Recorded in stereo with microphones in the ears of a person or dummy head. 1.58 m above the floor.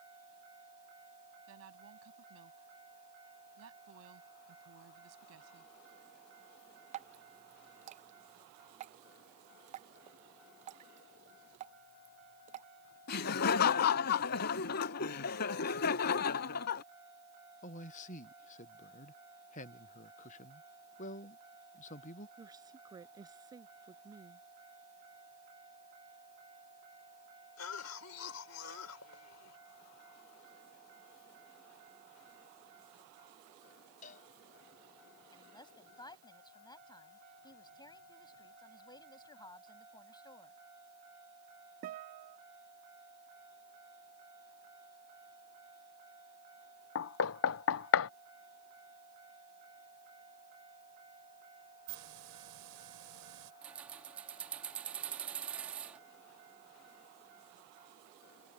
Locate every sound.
1.5 s a woman speaking: 85° right
6.9 s dripping: 30° right (ahead or behind)
13.1 s laughter: 55° left (ahead or behind)
17.6 s a man speaking: 35° left (ahead or behind)
22.4 s a woman speaking: 15° right (ahead or behind)
27.6 s a cough: 80° left
34.0 s a cowbell: 35° left (ahead or behind)
35.3 s a woman speaking: 30° left (ahead or behind)
41.8 s a guitar: 45° right (ahead or behind)
47.0 s knocking: 70° left (ahead or behind)
51.9 s a hiss: 70° right (ahead or behind)
53.6 s keys jangling: 10° right (ahead or behind)